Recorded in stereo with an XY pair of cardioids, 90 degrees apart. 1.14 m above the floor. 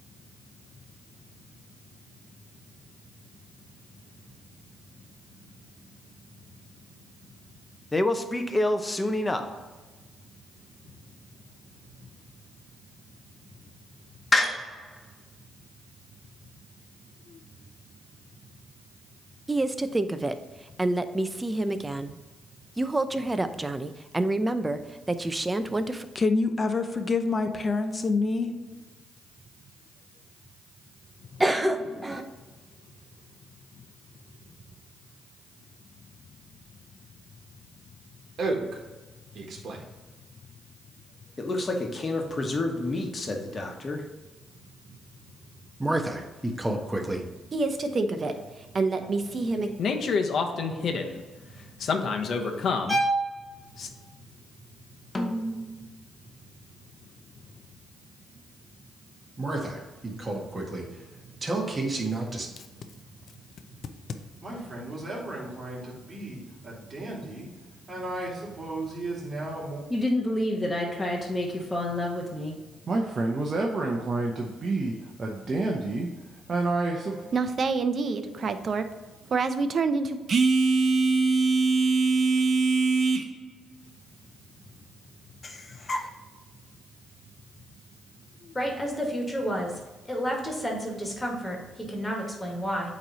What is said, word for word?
They will speak ill soon enough. He is to think of it, and let me see him again. You hold your head up, Johnny, and remember that you shan't want to... Can you ever forgive my parents and me? Oak, he explained. It looks like a can of preserved meat, said the doctor. Martha, he called quickly. He is to think of it, and let me see him again. Nature is often hidden, sometimes overcome. Martha, he called quickly. Tell Casey not to... My friend was ever inclined to be a dandy. And I suppose he is now... You didn't believe that I tried to make you fall in love with me. My friend was ever inclined to be a dandy, and I... Not they, indeed, cried Thorpe, for as we turned into... Bright as the future was, it left a sense of discomfort. He could not explain why.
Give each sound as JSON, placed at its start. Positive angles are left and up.
{"t": 7.9, "sound": "a man speaking", "azimuth_deg": 20, "distance_m": 0.7}
{"t": 14.3, "sound": "a door slam", "azimuth_deg": 15, "distance_m": 1.3}
{"t": 19.5, "sound": "a woman speaking", "azimuth_deg": -15, "distance_m": 0.5}
{"t": 26.1, "sound": "a woman speaking", "azimuth_deg": 30, "distance_m": 0.6}
{"t": 31.4, "sound": "a cough", "azimuth_deg": -15, "distance_m": 0.8}
{"t": 38.4, "sound": "a man speaking", "azimuth_deg": -55, "distance_m": 1.8}
{"t": 41.4, "sound": "a man speaking", "azimuth_deg": 35, "distance_m": 1.3}
{"t": 45.8, "sound": "a man speaking", "azimuth_deg": -10, "distance_m": 1.1}
{"t": 47.5, "sound": "a woman speaking", "azimuth_deg": -40, "distance_m": 1.0}
{"t": 49.8, "sound": "a man speaking", "azimuth_deg": 60, "distance_m": 0.9}
{"t": 52.9, "sound": "a violin", "azimuth_deg": 5, "distance_m": 1.4}
{"t": 55.1, "sound": "a snare drum", "azimuth_deg": 20, "distance_m": 1.0}
{"t": 59.4, "sound": "a man speaking", "azimuth_deg": -25, "distance_m": 1.8}
{"t": 62.6, "sound": "tape being pulled", "azimuth_deg": 65, "distance_m": 0.5}
{"t": 64.4, "sound": "a man speaking", "azimuth_deg": -35, "distance_m": 3.0}
{"t": 69.9, "sound": "a woman speaking", "azimuth_deg": 15, "distance_m": 1.1}
{"t": 72.9, "sound": "a man speaking", "azimuth_deg": -40, "distance_m": 0.9}
{"t": 77.3, "sound": "a woman speaking", "azimuth_deg": -50, "distance_m": 0.6}
{"t": 80.3, "sound": "a phone buzzing", "azimuth_deg": -50, "distance_m": 0.8}
{"t": 85.4, "sound": "breathing", "azimuth_deg": 40, "distance_m": 0.8}
{"t": 88.5, "sound": "a woman speaking", "azimuth_deg": 15, "distance_m": 1.9}